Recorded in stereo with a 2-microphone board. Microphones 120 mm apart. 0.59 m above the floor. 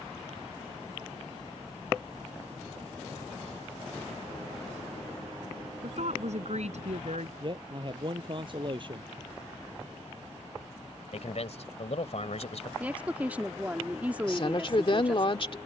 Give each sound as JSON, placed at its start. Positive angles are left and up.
{"t": 5.8, "sound": "a woman speaking", "side_deg": -70}
{"t": 7.4, "sound": "a man speaking", "side_deg": -40}
{"t": 11.1, "sound": "a man speaking", "side_deg": 65}
{"t": 12.8, "sound": "a woman speaking", "side_deg": -15}
{"t": 14.3, "sound": "a woman speaking", "side_deg": 45}